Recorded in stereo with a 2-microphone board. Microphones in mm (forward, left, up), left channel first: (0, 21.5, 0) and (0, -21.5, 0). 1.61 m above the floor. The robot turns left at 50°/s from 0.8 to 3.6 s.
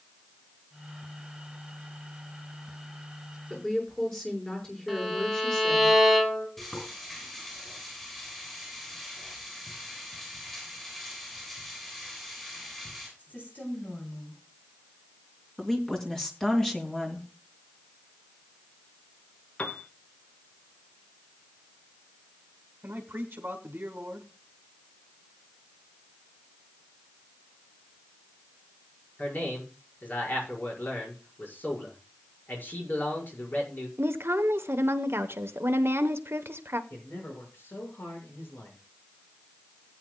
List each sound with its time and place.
3.5 s a woman speaking: 25° left (ahead or behind), 5.5 m; by 5.9 s 20° left (ahead or behind), 5.5 m
4.9 s a violin: centre (ahead or behind), 1.6 m
6.6 s frying: 15° left (ahead or behind), 7 m
13.2 s a woman speaking: 45° left (ahead or behind), 7 m
15.6 s a woman speaking: 15° left (ahead or behind), 2.5 m
19.6 s a piano: 30° left (ahead or behind), 0.9 m
22.8 s a man speaking: 60° right (ahead or behind), 1.9 m
29.2 s a man speaking: 55° left (ahead or behind), 5 m
34.0 s a woman speaking: 75° right (ahead or behind), 1.0 m
36.9 s a man speaking: 75° left (ahead or behind), 5.5 m